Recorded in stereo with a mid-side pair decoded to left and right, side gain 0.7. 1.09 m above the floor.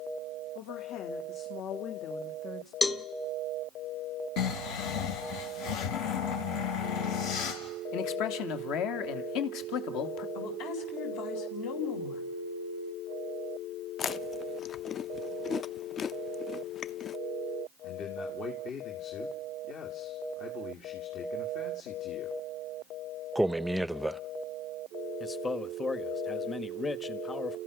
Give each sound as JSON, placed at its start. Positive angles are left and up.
{"t": 0.6, "sound": "a woman speaking", "azimuth_deg": 65, "distance_m": 2.5}
{"t": 2.8, "sound": "a cowbell", "azimuth_deg": 20, "distance_m": 1.3}
{"t": 4.4, "sound": "snoring", "azimuth_deg": 65, "distance_m": 5.5}
{"t": 7.9, "sound": "a man speaking", "azimuth_deg": 60, "distance_m": 2.5}
{"t": 10.3, "sound": "a woman speaking", "azimuth_deg": 65, "distance_m": 7.5}
{"t": 14.0, "sound": "chewing", "azimuth_deg": 40, "distance_m": 0.6}
{"t": 17.8, "sound": "a man speaking", "azimuth_deg": 50, "distance_m": 2.5}
{"t": 23.4, "sound": "a man speaking", "azimuth_deg": 0, "distance_m": 0.7}
{"t": 25.2, "sound": "a man speaking", "azimuth_deg": 25, "distance_m": 1.5}